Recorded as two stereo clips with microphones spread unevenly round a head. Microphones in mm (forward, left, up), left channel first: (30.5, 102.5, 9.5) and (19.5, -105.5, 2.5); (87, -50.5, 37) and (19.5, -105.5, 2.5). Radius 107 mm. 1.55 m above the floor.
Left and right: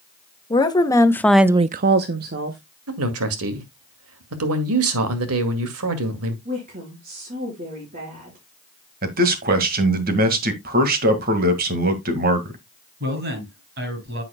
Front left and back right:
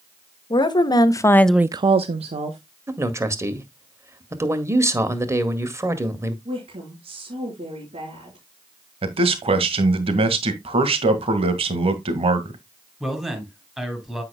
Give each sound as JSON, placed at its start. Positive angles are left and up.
{"t": 0.5, "sound": "a woman speaking", "azimuth_deg": 20, "distance_m": 1.9}
{"t": 2.9, "sound": "a man speaking", "azimuth_deg": -80, "distance_m": 2.0}
{"t": 6.5, "sound": "a woman speaking", "azimuth_deg": -145, "distance_m": 5.0}
{"t": 9.0, "sound": "a man speaking", "azimuth_deg": -145, "distance_m": 1.9}
{"t": 13.0, "sound": "a man speaking", "azimuth_deg": -50, "distance_m": 7.0}